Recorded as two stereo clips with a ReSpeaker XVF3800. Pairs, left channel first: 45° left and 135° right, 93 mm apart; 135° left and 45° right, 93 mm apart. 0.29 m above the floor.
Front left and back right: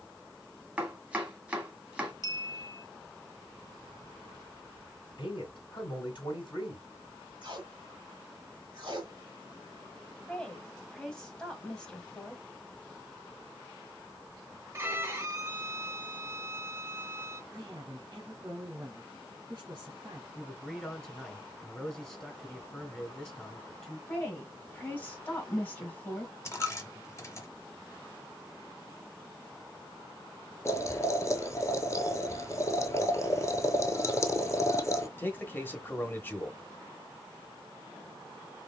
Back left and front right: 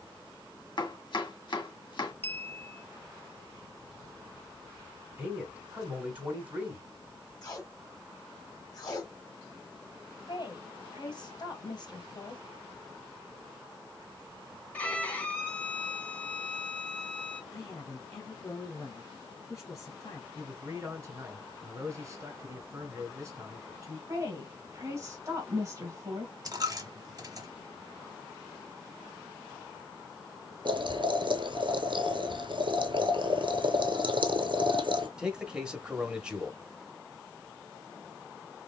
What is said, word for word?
Idiot, I'm only twenty-three. Hey, please stop, Mister Ford. I haven't ever grown in love. At least that's a fact you've agreed on tonight, and Rosie stuck to the affirmative this time for two... Hey, please stop, Mister Ford. Take the case of Corona Jewel.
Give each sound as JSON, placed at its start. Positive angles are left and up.
{"t": 0.8, "sound": "chopping", "azimuth_deg": 150, "distance_m": 1.7}
{"t": 2.2, "sound": "a clink", "azimuth_deg": 75, "distance_m": 0.7}
{"t": 5.2, "sound": "a man speaking", "azimuth_deg": 30, "distance_m": 2.5}
{"t": 7.4, "sound": "tape being pulled", "azimuth_deg": -175, "distance_m": 1.9}
{"t": 10.3, "sound": "a woman speaking", "azimuth_deg": 125, "distance_m": 1.8}
{"t": 14.7, "sound": "a violin", "azimuth_deg": -160, "distance_m": 0.9}
{"t": 17.5, "sound": "a woman speaking", "azimuth_deg": 180, "distance_m": 1.7}
{"t": 20.4, "sound": "a man speaking", "azimuth_deg": -30, "distance_m": 1.4}
{"t": 24.1, "sound": "a woman speaking", "azimuth_deg": -15, "distance_m": 1.8}
{"t": 26.4, "sound": "a dropped coin", "azimuth_deg": -5, "distance_m": 0.9}
{"t": 30.6, "sound": "boiling", "azimuth_deg": -15, "distance_m": 0.8}
{"t": 35.2, "sound": "a man speaking", "azimuth_deg": 20, "distance_m": 0.9}